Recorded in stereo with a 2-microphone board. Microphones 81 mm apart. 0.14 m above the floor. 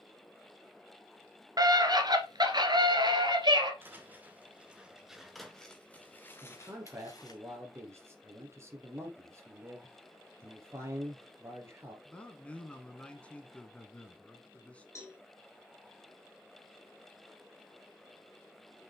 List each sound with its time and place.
1.6 s a scream: 50° right (ahead or behind), 1.8 m; by 3.7 s 60° right (ahead or behind), 3 m
3.8 s footsteps: 25° right (ahead or behind), 2 m; by 7.4 s 50° left (ahead or behind), 1.5 m
6.4 s a man speaking: 30° right (ahead or behind), 2.5 m
12.1 s a man speaking: 15° left (ahead or behind), 1.2 m
14.9 s a cowbell: 35° left (ahead or behind), 3 m